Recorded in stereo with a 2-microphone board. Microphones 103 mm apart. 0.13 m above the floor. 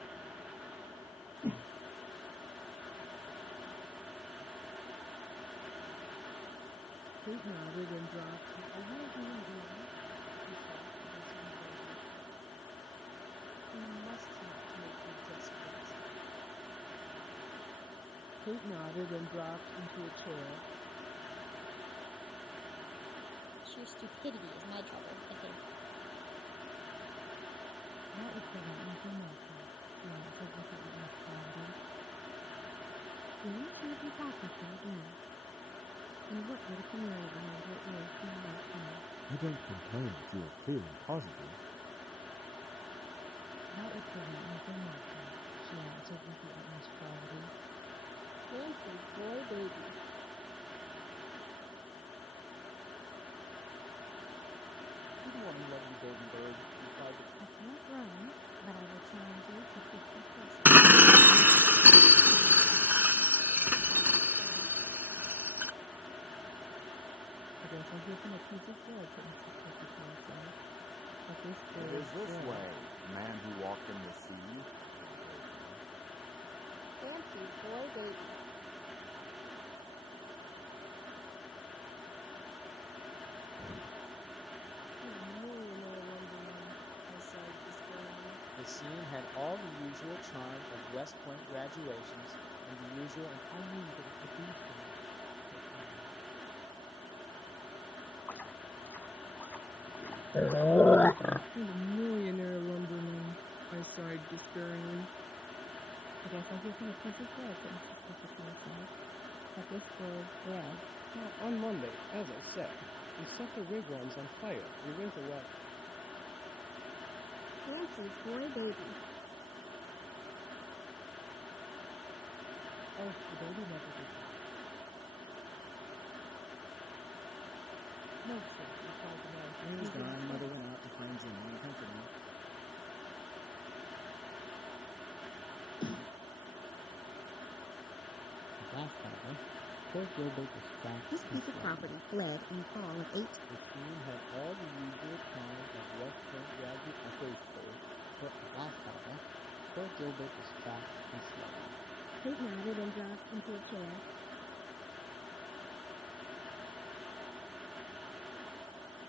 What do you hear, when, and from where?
1.4 s a whoosh: 15° right (ahead or behind)
7.2 s a woman speaking: 40° right (ahead or behind)
8.7 s a woman speaking: 50° left (ahead or behind)
13.7 s a woman speaking: 40° right (ahead or behind)
18.4 s a woman speaking: 10° right (ahead or behind)
23.6 s a woman speaking: 65° right (ahead or behind)
28.1 s a woman speaking: 50° right (ahead or behind)
33.4 s a woman speaking: 10° right (ahead or behind)
39.3 s a man speaking: 30° right (ahead or behind)
43.7 s a woman speaking: 45° right (ahead or behind)
48.5 s a woman speaking: 60° right (ahead or behind)
55.2 s a man speaking: 70° right (ahead or behind)
57.4 s a woman speaking: centre (ahead or behind)
60.6 s dishes clattering: 15° right (ahead or behind)
67.6 s a woman speaking: 75° right (ahead or behind)
71.7 s a man speaking: 35° right (ahead or behind)
77.0 s a woman speaking: 35° right (ahead or behind)
83.6 s an explosion: 40° right (ahead or behind)
85.0 s a woman speaking: 25° left (ahead or behind)
88.6 s a man speaking: centre (ahead or behind)
93.5 s a woman speaking: 15° left (ahead or behind)
98.3 s chewing: 15° left (ahead or behind)
101.5 s a woman speaking: 10° right (ahead or behind)
106.2 s a woman speaking: 15° right (ahead or behind)
111.4 s a man speaking: 10° right (ahead or behind)
117.7 s a woman speaking: 35° left (ahead or behind)
123.0 s a woman speaking: 40° right (ahead or behind)
128.2 s a woman speaking: 70° right (ahead or behind)
129.6 s a man speaking: 30° right (ahead or behind)
135.8 s a snare drum: 50° left (ahead or behind)
138.6 s a man speaking: 60° left (ahead or behind)
141.1 s a woman speaking: 40° left (ahead or behind)
143.5 s a man speaking: 15° left (ahead or behind)
147.0 s a man speaking: 70° left (ahead or behind)
148.4 s a man speaking: 45° right (ahead or behind)
152.2 s a woman speaking: 15° left (ahead or behind)